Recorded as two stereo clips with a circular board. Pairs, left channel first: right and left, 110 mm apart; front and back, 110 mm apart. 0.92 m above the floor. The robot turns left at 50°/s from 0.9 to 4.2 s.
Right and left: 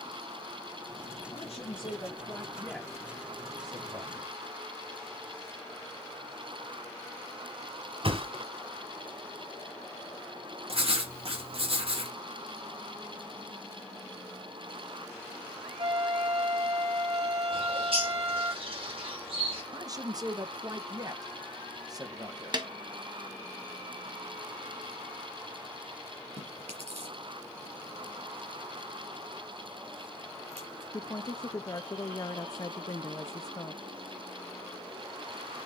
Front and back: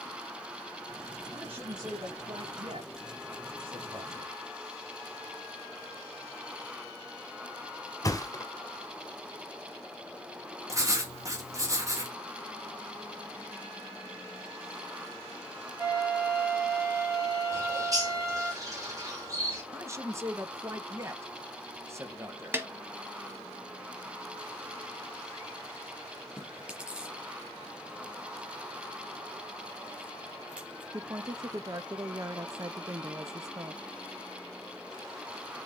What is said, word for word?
I shouldn't say that quite yet, said Buck. I shouldn't say that quite yet, said the doctor. He pointed to the dark little yard outside the window as he spoke.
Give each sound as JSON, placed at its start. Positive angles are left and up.
{"t": 1.3, "sound": "a man speaking", "azimuth_deg": -95, "distance_m": 6.0}
{"t": 8.0, "sound": "a thud", "azimuth_deg": 60, "distance_m": 1.4}
{"t": 10.7, "sound": "writing", "azimuth_deg": 120, "distance_m": 2.5}
{"t": 15.8, "sound": "a flute", "azimuth_deg": 120, "distance_m": 5.0}
{"t": 17.5, "sound": "a bird", "azimuth_deg": 120, "distance_m": 3.5}
{"t": 19.7, "sound": "a man speaking", "azimuth_deg": 125, "distance_m": 1.2}
{"t": 22.5, "sound": "a snare drum", "azimuth_deg": 120, "distance_m": 1.3}
{"t": 26.4, "sound": "chewing", "azimuth_deg": 100, "distance_m": 5.5}
{"t": 30.9, "sound": "a woman speaking", "azimuth_deg": -130, "distance_m": 0.6}